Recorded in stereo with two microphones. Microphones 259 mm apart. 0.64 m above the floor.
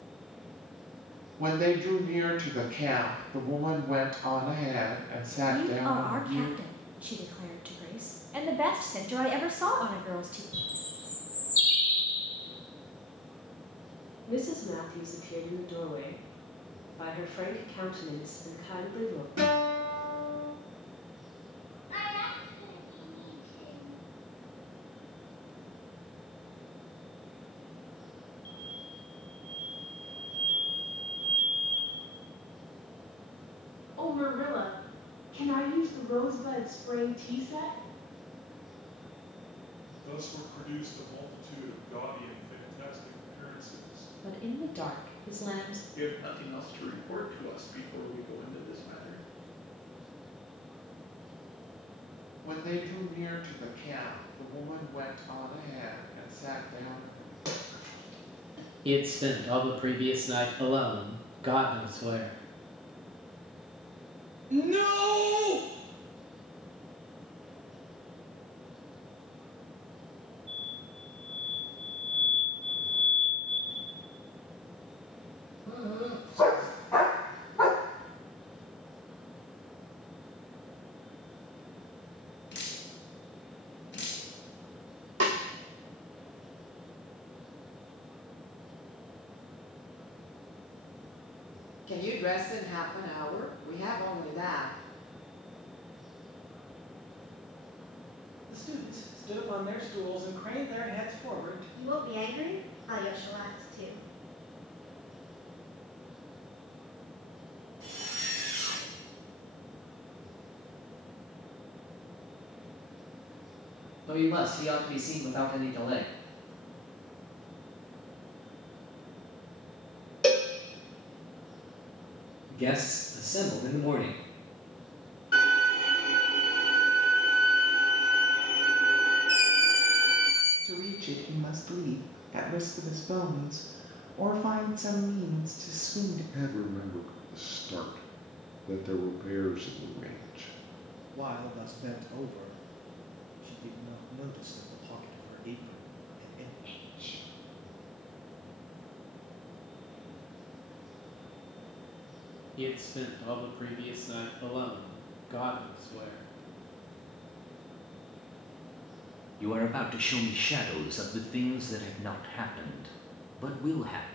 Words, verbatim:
When they drew near to the camp, the woman went on ahead and sat You are our down near. captain, she declared to Grace, and the best sister I ever saw on a girl's team. Missus Matthews appeared in the doorway. By her frank countenance and kindly look, Oh, Marilla, can I use the Rosebud spray tea set? Thus were produced a multitude of gaudy and fantastic appearances. But in the dark, his lambs, You have nothing else to report to us before we go into this matter. When they drew near to the camp, the woman went on ahead and sat down. He had spent all the previous night alone, God knows where. No! Can you dress in half an hour? We have only that. The students stood up on their stools and craned their heads forward. You won't be angry? Alyosha laughed too. Though you must, he ought to be seen without any delay. Guests assembled in the morning. To reach it, he must leap, at risk of his bones, or find some means to swing to. Had remembered at the start that there were bears in the range. While thus bent over, she did not notice that the pocket of her apron had emptied. He had spent all the previous night alone, God knows where. You are about to show me shadows of the things that have not happened, but will happen.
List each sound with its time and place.
1.4 s a woman speaking: 35° right (ahead or behind), 0.8 m
5.5 s a woman speaking: 5° right (ahead or behind), 0.5 m
10.5 s a bird: 55° left (ahead or behind), 0.6 m
14.3 s a woman speaking: 15° left (ahead or behind), 0.9 m
19.4 s a guitar: 85° right, 2 m
21.9 s a child speaking: 25° left (ahead or behind), 0.7 m
28.4 s an explosion: 5° left (ahead or behind), 0.6 m
34.0 s a woman speaking: 50° left (ahead or behind), 1.5 m
39.9 s a man speaking: 30° left (ahead or behind), 1.2 m
44.2 s a woman speaking: 5° left (ahead or behind), 0.7 m
45.9 s a man speaking: 40° left (ahead or behind), 0.9 m
52.4 s a woman speaking: 30° left (ahead or behind), 0.9 m
57.5 s a splash: 15° right (ahead or behind), 1.6 m
58.9 s a man speaking: 20° right (ahead or behind), 0.7 m
64.5 s a shout: 30° right (ahead or behind), 0.7 m
70.5 s an explosion: 5° right (ahead or behind), 1.2 m
75.7 s a dog barking: 10° left (ahead or behind), 1.8 m
82.5 s dripping: 45° left (ahead or behind), 0.6 m
85.2 s a snare drum: 65° right (ahead or behind), 0.8 m
91.9 s a woman speaking: 60° left (ahead or behind), 1.1 m
98.5 s a man speaking: 10° right (ahead or behind), 1.0 m
101.8 s a woman speaking: 65° right (ahead or behind), 1.9 m
107.8 s a zipper: 50° right (ahead or behind), 1.1 m
114.1 s a man speaking: 15° left (ahead or behind), 1.6 m
120.2 s a cowbell: 5° left (ahead or behind), 0.6 m
122.5 s a man speaking: 25° left (ahead or behind), 0.8 m
125.3 s a violin: 35° left (ahead or behind), 1.4 m
129.3 s a scream: 10° right (ahead or behind), 0.5 m
130.6 s a woman speaking: 30° right (ahead or behind), 0.7 m
136.3 s a man speaking: centre (ahead or behind), 0.6 m
141.2 s a man speaking: 30° right (ahead or behind), 0.6 m
146.6 s whispering: 5° left (ahead or behind), 0.7 m
152.6 s a man speaking: 20° left (ahead or behind), 0.6 m
159.4 s a man speaking: 5° left (ahead or behind), 0.6 m